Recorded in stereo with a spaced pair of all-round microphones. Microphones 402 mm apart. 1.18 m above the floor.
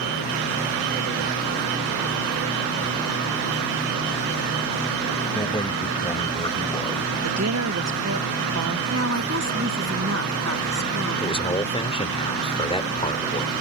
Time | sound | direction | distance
5.3 | a man speaking | 10° left (ahead or behind) | ?
7.2 | a woman speaking | 40° right (ahead or behind) | ?
8.9 | a woman speaking | 35° right (ahead or behind) | ?
11.2 | a man speaking | 15° left (ahead or behind) | ?